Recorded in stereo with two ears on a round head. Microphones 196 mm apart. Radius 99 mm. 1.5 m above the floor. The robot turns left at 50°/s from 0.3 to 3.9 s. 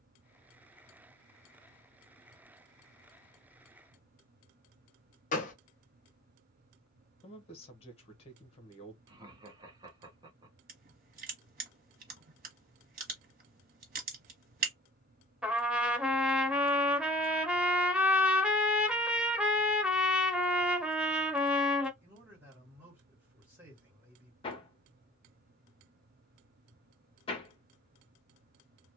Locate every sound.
5.3 s a gunshot: 35° left (ahead or behind), 0.9 m
7.2 s a man speaking: 25° left (ahead or behind), 1.0 m
9.1 s laughter: 20° right (ahead or behind), 1.2 m
10.7 s crushing: 45° right (ahead or behind), 1.2 m
15.4 s a trumpet: 5° right (ahead or behind), 0.7 m
22.0 s a man speaking: 10° right (ahead or behind), 1.8 m
24.4 s hammering: 25° left (ahead or behind), 0.8 m